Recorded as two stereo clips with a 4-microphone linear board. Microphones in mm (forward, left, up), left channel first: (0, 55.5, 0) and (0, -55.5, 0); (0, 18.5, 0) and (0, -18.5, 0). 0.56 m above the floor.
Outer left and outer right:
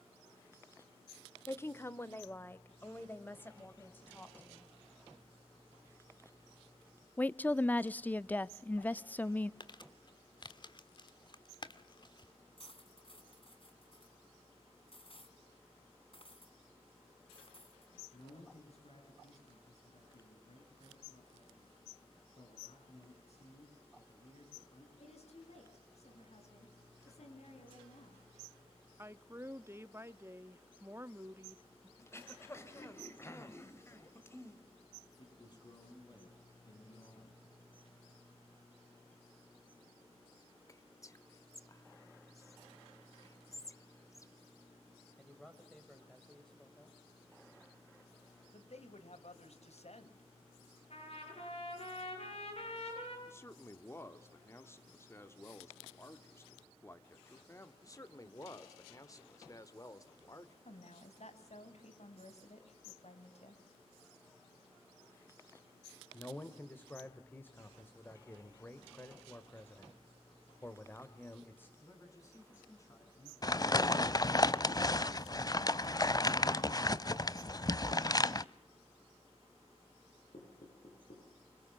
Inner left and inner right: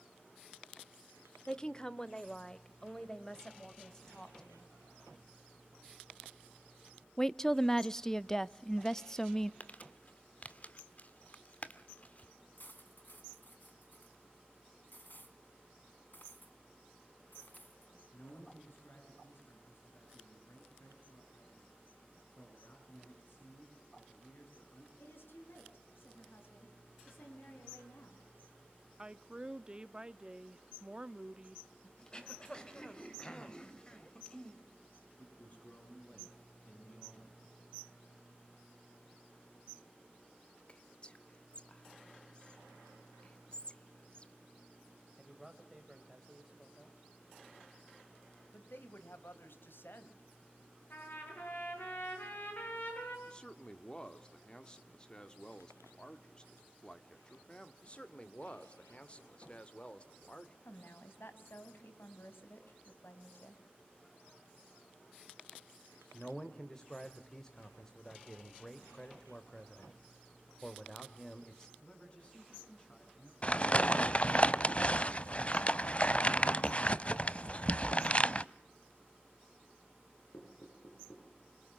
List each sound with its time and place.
1.5 s a woman speaking: 25° left (ahead or behind), 1.3 m; by 4.7 s 15° left (ahead or behind), 3.5 m
7.2 s a woman speaking: 15° left (ahead or behind), 0.6 m
9.6 s crumpling: 40° left (ahead or behind), 1.7 m
12.6 s cutlery clinking: 55° left (ahead or behind), 3.5 m
18.1 s a man speaking: 75° left (ahead or behind), 7.5 m
25.0 s a woman speaking: 70° left (ahead or behind), 6.5 m
29.0 s a woman speaking: 25° right (ahead or behind), 0.8 m
32.0 s throat clearing: 25° left (ahead or behind), 2.5 m
35.2 s a man speaking: 40° left (ahead or behind), 7.5 m
40.7 s whispering: 30° left (ahead or behind), 1.1 m
45.2 s a man speaking: 5° left (ahead or behind), 3 m
48.5 s a man speaking: 75° left (ahead or behind), 3 m
50.9 s a trumpet: 60° left (ahead or behind), 8.5 m
53.3 s a man speaking: 20° left (ahead or behind), 1.6 m
57.8 s a man speaking: 30° left (ahead or behind), 2 m
60.6 s a woman speaking: 75° left (ahead or behind), 4 m
66.1 s a man speaking: 20° left (ahead or behind), 2 m
71.8 s a man speaking: 30° left (ahead or behind), 6.5 m
73.4 s crumpling: 35° left (ahead or behind), 0.8 m
80.3 s knocking: 75° left (ahead or behind), 9 m